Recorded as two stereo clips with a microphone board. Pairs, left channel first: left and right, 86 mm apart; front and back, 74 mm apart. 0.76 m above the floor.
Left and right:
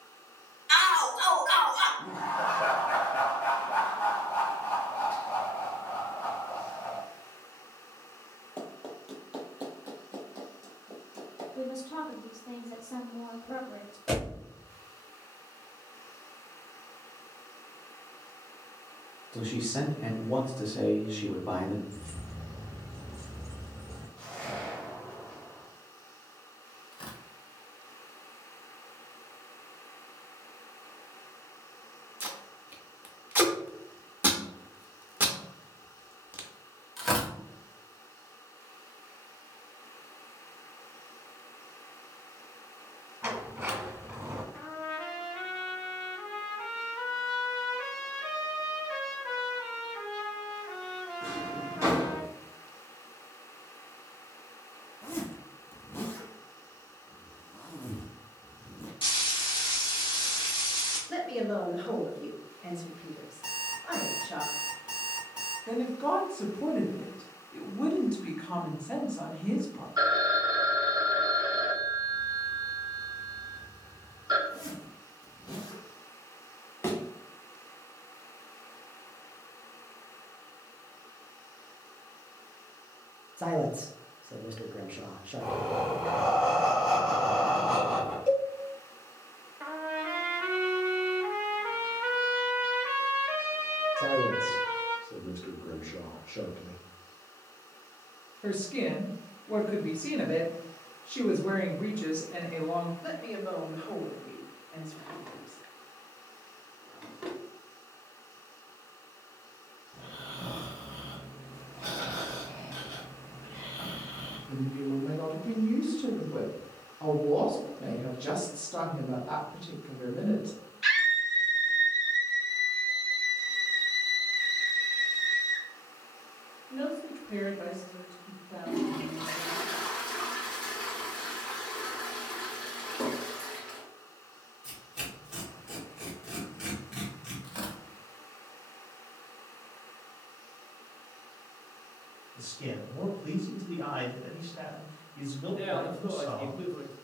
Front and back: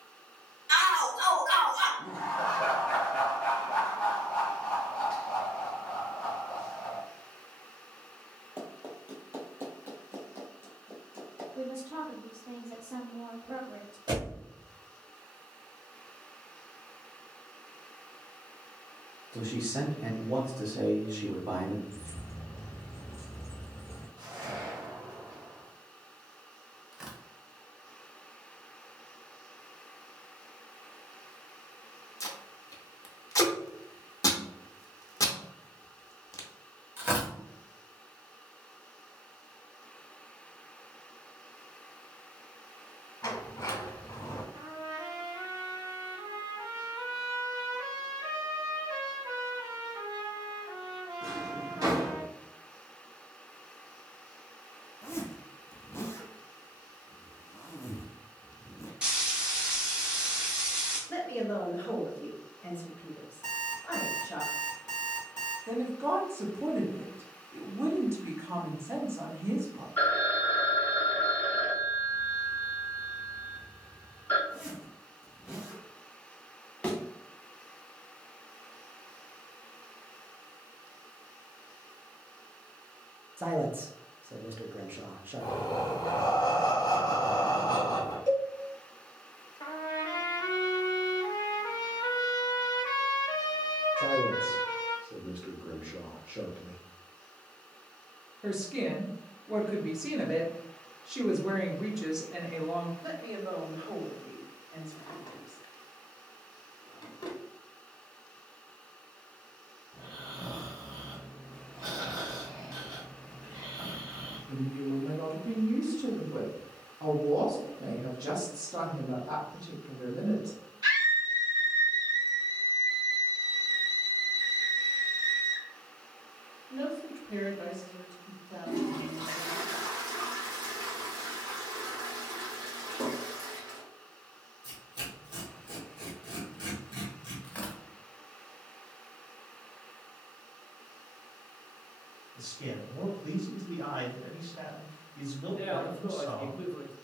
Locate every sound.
0.7 s a shout: straight behind, 1.9 m
2.0 s laughter: 60° left, 0.9 m
8.6 s running footsteps: 140° left, 0.8 m; by 11.4 s 120° right, 1.6 m
11.6 s a woman speaking: 135° left, 0.7 m
14.1 s a door slam: 175° left, 0.9 m
19.3 s a man speaking: 165° left, 0.9 m
21.9 s keys jangling: 45° right, 0.8 m
24.2 s a whoosh: 165° left, 0.9 m
26.9 s tearing paper: 95° left, 0.7 m
32.2 s tape being pulled: 25° right, 0.5 m
37.0 s tearing paper: 175° left, 1.1 m
43.2 s a sliding door: 30° right, 1.1 m
44.5 s a trumpet: 175° left, 0.9 m
51.2 s a drawer: 145° right, 1.1 m
55.0 s a zipper: 35° left, 0.7 m
59.0 s frying: 105° left, 1.0 m
61.1 s a woman speaking: 10° right, 0.9 m
63.4 s an alarm clock: 170° right, 1.7 m
65.7 s a woman speaking: 160° left, 0.7 m
70.0 s a phone ringing: 60° right, 0.7 m
74.5 s a zipper: 100° left, 1.2 m
76.8 s a thud: 60° left, 0.7 m
83.4 s a man speaking: 150° right, 0.5 m
85.4 s breathing: 10° right, 0.8 m
88.3 s a cowbell: 20° right, 1.4 m
89.6 s a trumpet: 20° right, 0.6 m
94.0 s a man speaking: 120° left, 1.0 m
98.4 s a woman speaking: 110° left, 0.7 m
103.0 s a woman speaking: 170° left, 1.8 m
104.9 s a drawer: 15° right, 0.8 m
109.9 s snoring: 140° right, 1.3 m
114.5 s a woman speaking: 165° left, 1.3 m
120.8 s a scream: straight behind, 1.4 m
126.7 s a woman speaking: 145° right, 1.7 m
128.7 s a toilet flushing: 170° left, 1.2 m
134.6 s tearing paper: 170° right, 1.0 m
137.4 s tearing paper: 70° right, 0.8 m
142.3 s a man speaking: 150° right, 1.6 m
145.6 s a man speaking: 25° left, 0.6 m